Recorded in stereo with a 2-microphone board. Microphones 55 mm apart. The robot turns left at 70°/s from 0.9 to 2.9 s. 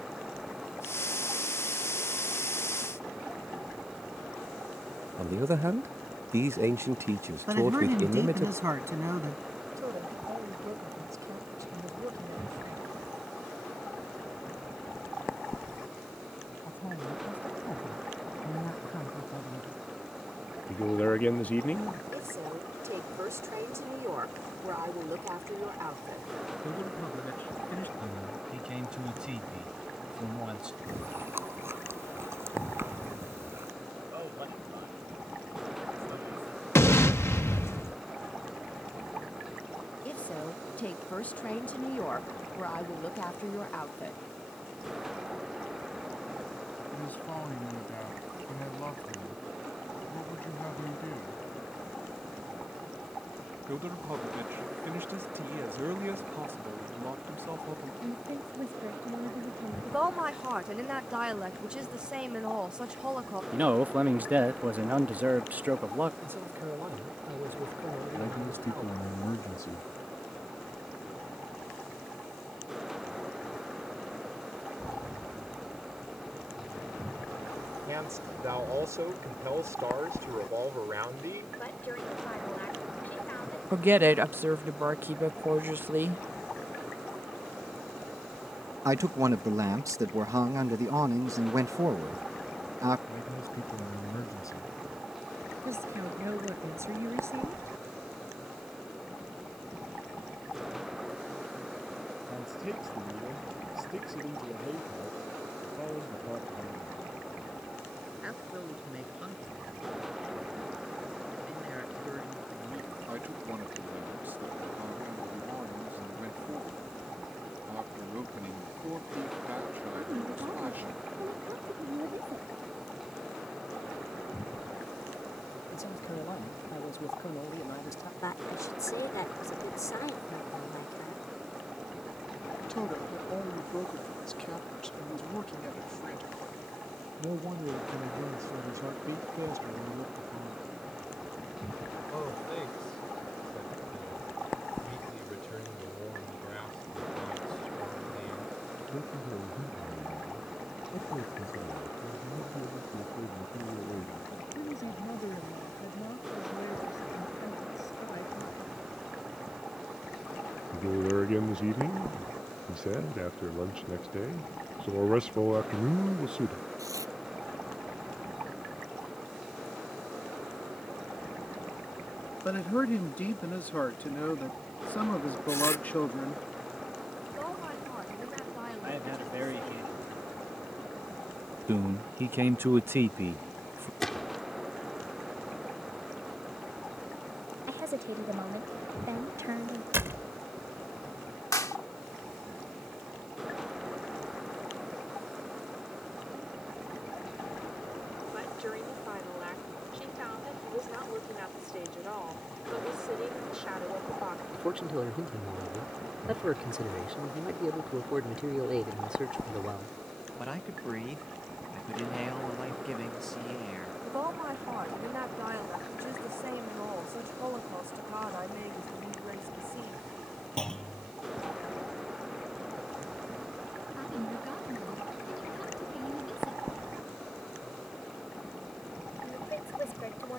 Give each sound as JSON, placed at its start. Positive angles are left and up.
{"t": 5.2, "sound": "a man speaking", "side_deg": -50}
{"t": 7.5, "sound": "a man speaking", "side_deg": -50}
{"t": 9.8, "sound": "a woman speaking", "side_deg": -80}
{"t": 16.6, "sound": "a woman speaking", "side_deg": 35}
{"t": 20.7, "sound": "a man speaking", "side_deg": 25}
{"t": 22.1, "sound": "a woman speaking", "side_deg": -55}
{"t": 26.6, "sound": "a man speaking", "side_deg": 35}
{"t": 28.0, "sound": "a man speaking", "side_deg": -15}
{"t": 30.9, "sound": "chewing", "side_deg": -45}
{"t": 34.1, "sound": "a man speaking", "side_deg": -50}
{"t": 36.8, "sound": "an explosion", "side_deg": 50}
{"t": 40.0, "sound": "a woman speaking", "side_deg": 25}
{"t": 46.9, "sound": "a man speaking", "side_deg": 30}
{"t": 53.7, "sound": "a man speaking", "side_deg": -40}
{"t": 58.0, "sound": "a woman speaking", "side_deg": -50}
{"t": 59.9, "sound": "a woman speaking", "side_deg": -15}
{"t": 63.5, "sound": "a man speaking", "side_deg": -30}
{"t": 66.2, "sound": "a man speaking", "side_deg": -45}
{"t": 68.2, "sound": "a man speaking", "side_deg": 80}
{"t": 74.8, "sound": "a sliding door", "side_deg": 85}
{"t": 77.9, "sound": "a man speaking", "side_deg": -60}
{"t": 81.6, "sound": "a woman speaking", "side_deg": 30}
{"t": 83.7, "sound": "a woman speaking", "side_deg": -40}
{"t": 88.8, "sound": "a man speaking", "side_deg": -65}
{"t": 93.1, "sound": "a man speaking", "side_deg": 75}
{"t": 95.7, "sound": "a woman speaking", "side_deg": -50}
{"t": 102.3, "sound": "a man speaking", "side_deg": -5}
{"t": 108.2, "sound": "a man speaking", "side_deg": -15}
{"t": 113.1, "sound": "a man speaking", "side_deg": -35}
{"t": 119.9, "sound": "a woman speaking", "side_deg": -60}
{"t": 125.7, "sound": "a man speaking", "side_deg": 70}
{"t": 128.2, "sound": "a woman speaking", "side_deg": 75}
{"t": 132.7, "sound": "a woman speaking", "side_deg": 10}
{"t": 137.2, "sound": "a man speaking", "side_deg": -65}
{"t": 142.1, "sound": "a man speaking", "side_deg": 15}
{"t": 148.8, "sound": "a man speaking", "side_deg": 65}
{"t": 154.3, "sound": "a woman speaking", "side_deg": 75}
{"t": 160.7, "sound": "a man speaking", "side_deg": -15}
{"t": 166.8, "sound": "tearing paper", "side_deg": -85}
{"t": 172.4, "sound": "a man speaking", "side_deg": 30}
{"t": 175.5, "sound": "tearing paper", "side_deg": 55}
{"t": 177.3, "sound": "a woman speaking", "side_deg": 5}
{"t": 178.8, "sound": "a man speaking", "side_deg": -45}
{"t": 181.7, "sound": "a man speaking", "side_deg": -45}
{"t": 184.0, "sound": "a gunshot", "side_deg": 5}
{"t": 187.7, "sound": "a woman speaking", "side_deg": -55}
{"t": 189.9, "sound": "a door slam", "side_deg": -50}
{"t": 191.5, "sound": "a clap", "side_deg": 75}
{"t": 198.3, "sound": "a woman speaking", "side_deg": -15}
{"t": 204.5, "sound": "a man speaking", "side_deg": -15}
{"t": 210.4, "sound": "a man speaking", "side_deg": 5}
{"t": 214.1, "sound": "a woman speaking", "side_deg": -45}
{"t": 220.6, "sound": "a clunk", "side_deg": 15}
{"t": 224.0, "sound": "a woman speaking", "side_deg": 0}
{"t": 229.2, "sound": "a woman speaking", "side_deg": 45}